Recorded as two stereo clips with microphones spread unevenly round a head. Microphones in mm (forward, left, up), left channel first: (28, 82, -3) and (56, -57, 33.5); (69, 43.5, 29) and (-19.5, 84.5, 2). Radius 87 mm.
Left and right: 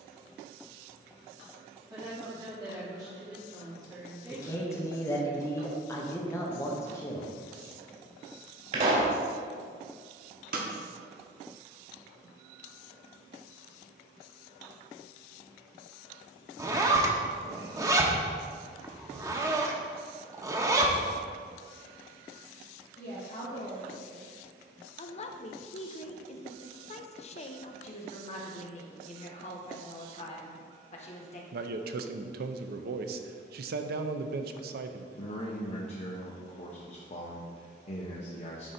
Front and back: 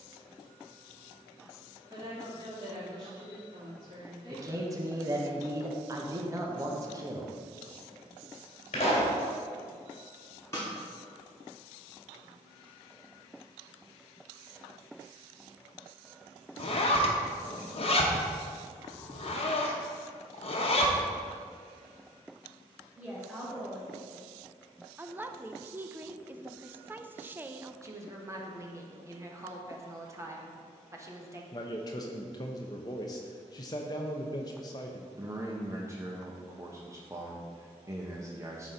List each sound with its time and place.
1.9 s a woman speaking: 150° right, 2.5 m
4.3 s a man speaking: 150° left, 1.0 m
8.7 s a pop: 55° right, 2 m
10.5 s a snare drum: 95° right, 0.9 m
16.6 s a zipper: 5° right, 1.0 m
22.9 s a woman speaking: 75° left, 3 m
25.0 s a woman speaking: 100° left, 0.6 m
27.8 s a woman speaking: 115° left, 1.3 m
31.5 s a man speaking: 90° right, 0.6 m
35.1 s a man speaking: 110° left, 0.8 m